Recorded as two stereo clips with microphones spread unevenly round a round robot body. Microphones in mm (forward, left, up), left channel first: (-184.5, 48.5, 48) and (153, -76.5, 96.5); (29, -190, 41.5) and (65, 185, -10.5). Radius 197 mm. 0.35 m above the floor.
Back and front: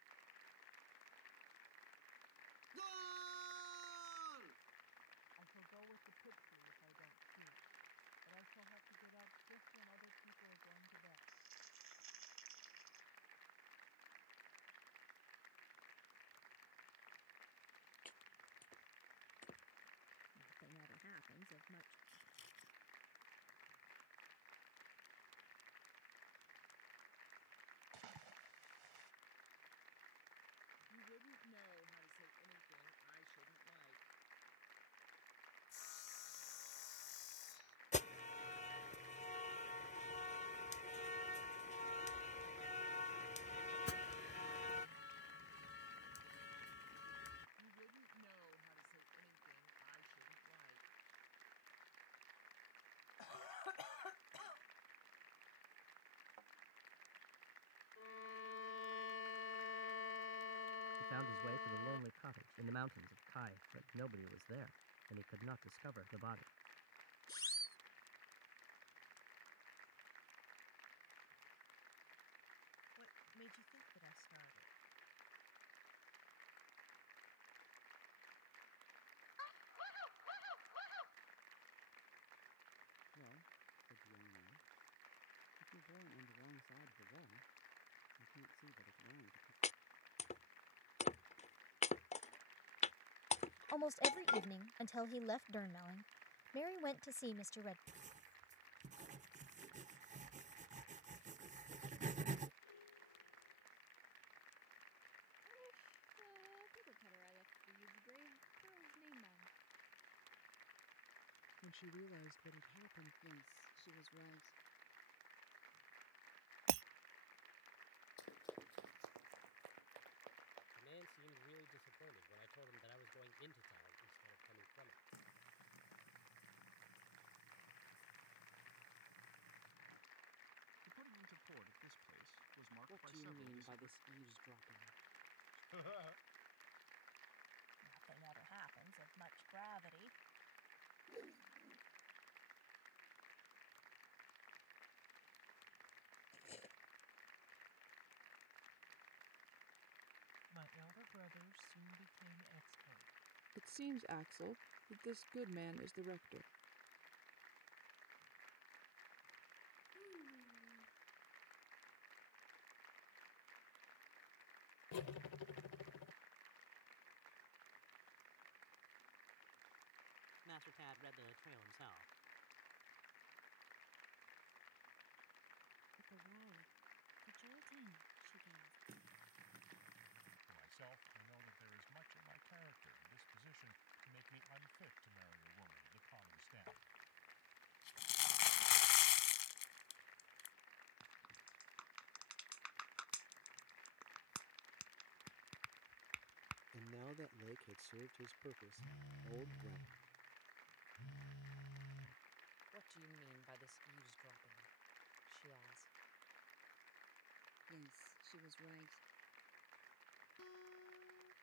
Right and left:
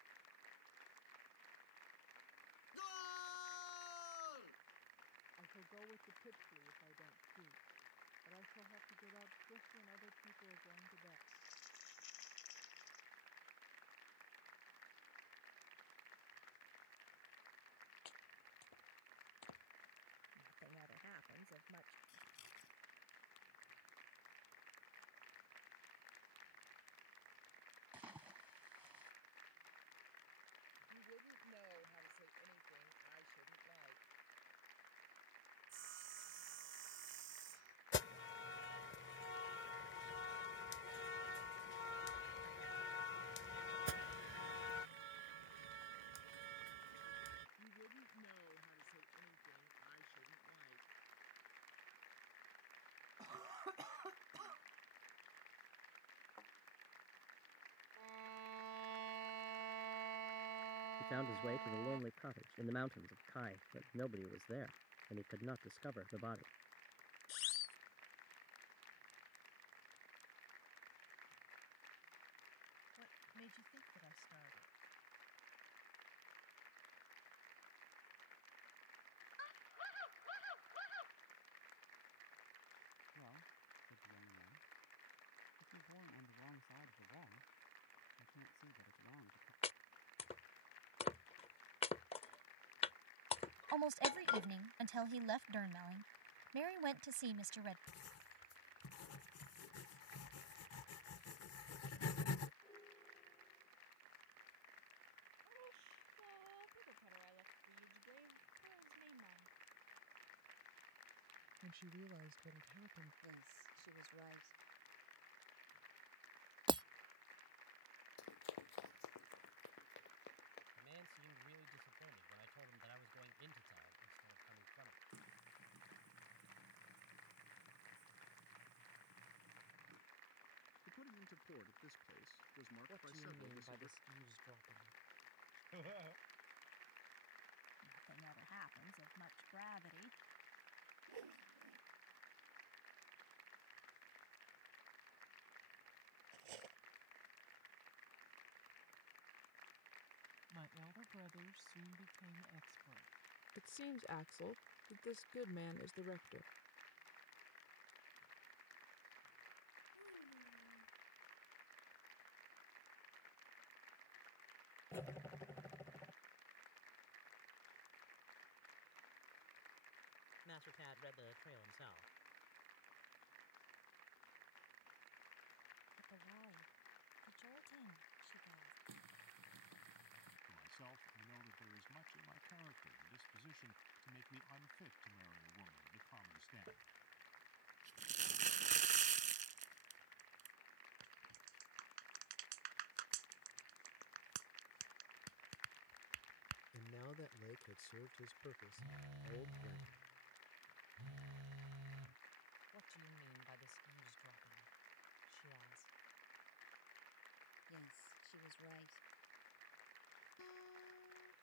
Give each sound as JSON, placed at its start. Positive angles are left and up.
{"t": 2.7, "sound": "a shout", "azimuth_deg": -90}
{"t": 5.4, "sound": "a woman speaking", "azimuth_deg": 180}
{"t": 11.3, "sound": "crumpling", "azimuth_deg": -75}
{"t": 18.1, "sound": "chopping", "azimuth_deg": -130}
{"t": 20.4, "sound": "a woman speaking", "azimuth_deg": 90}
{"t": 22.1, "sound": "scissors", "azimuth_deg": -145}
{"t": 27.9, "sound": "a splash", "azimuth_deg": 5}
{"t": 30.9, "sound": "a woman speaking", "azimuth_deg": 100}
{"t": 35.7, "sound": "sawing", "azimuth_deg": 150}
{"t": 37.9, "sound": "an alarm", "azimuth_deg": -150}
{"t": 43.9, "sound": "an alarm", "azimuth_deg": 100}
{"t": 47.6, "sound": "a woman speaking", "azimuth_deg": -40}
{"t": 53.2, "sound": "a cough", "azimuth_deg": 160}
{"t": 56.4, "sound": "a thud", "azimuth_deg": -10}
{"t": 58.0, "sound": "a violin", "azimuth_deg": 115}
{"t": 61.0, "sound": "a man speaking", "azimuth_deg": -10}
{"t": 67.3, "sound": "a siren", "azimuth_deg": -120}
{"t": 73.0, "sound": "a woman speaking", "azimuth_deg": -155}
{"t": 79.4, "sound": "a scream", "azimuth_deg": -160}
{"t": 83.2, "sound": "a man speaking", "azimuth_deg": -140}
{"t": 89.6, "sound": "chopping", "azimuth_deg": -170}
{"t": 93.7, "sound": "a woman speaking", "azimuth_deg": 80}
{"t": 97.9, "sound": "writing", "azimuth_deg": -85}
{"t": 102.6, "sound": "a piano", "azimuth_deg": -175}
{"t": 105.5, "sound": "a woman speaking", "azimuth_deg": 65}
{"t": 111.6, "sound": "a woman speaking", "azimuth_deg": 135}
{"t": 113.2, "sound": "a woman speaking", "azimuth_deg": 100}
{"t": 116.7, "sound": "breaking glass", "azimuth_deg": 5}
{"t": 118.2, "sound": "running footsteps", "azimuth_deg": -155}
{"t": 120.8, "sound": "a man speaking", "azimuth_deg": 115}
{"t": 125.1, "sound": "a running tap", "azimuth_deg": 140}
{"t": 130.9, "sound": "a man speaking", "azimuth_deg": -35}
{"t": 132.9, "sound": "a woman speaking", "azimuth_deg": 50}
{"t": 135.7, "sound": "laughter", "azimuth_deg": 150}
{"t": 137.8, "sound": "a woman speaking", "azimuth_deg": -40}
{"t": 141.1, "sound": "a whoosh", "azimuth_deg": 60}
{"t": 146.3, "sound": "cutlery clinking", "azimuth_deg": 85}
{"t": 150.5, "sound": "a woman speaking", "azimuth_deg": 10}
{"t": 153.6, "sound": "a woman speaking", "azimuth_deg": -65}
{"t": 159.9, "sound": "a child speaking", "azimuth_deg": -120}
{"t": 164.9, "sound": "cutlery clinking", "azimuth_deg": 175}
{"t": 170.4, "sound": "a man speaking", "azimuth_deg": -40}
{"t": 176.0, "sound": "a woman speaking", "azimuth_deg": -75}
{"t": 178.9, "sound": "a running tap", "azimuth_deg": 50}
{"t": 180.5, "sound": "a man speaking", "azimuth_deg": -15}
{"t": 186.7, "sound": "crumpling", "azimuth_deg": 155}
{"t": 191.0, "sound": "a crack", "azimuth_deg": 70}
{"t": 196.7, "sound": "a man speaking", "azimuth_deg": -85}
{"t": 198.8, "sound": "a phone buzzing", "azimuth_deg": 115}
{"t": 202.7, "sound": "a woman speaking", "azimuth_deg": -115}
{"t": 207.7, "sound": "a woman speaking", "azimuth_deg": -85}
{"t": 210.4, "sound": "a guitar", "azimuth_deg": -150}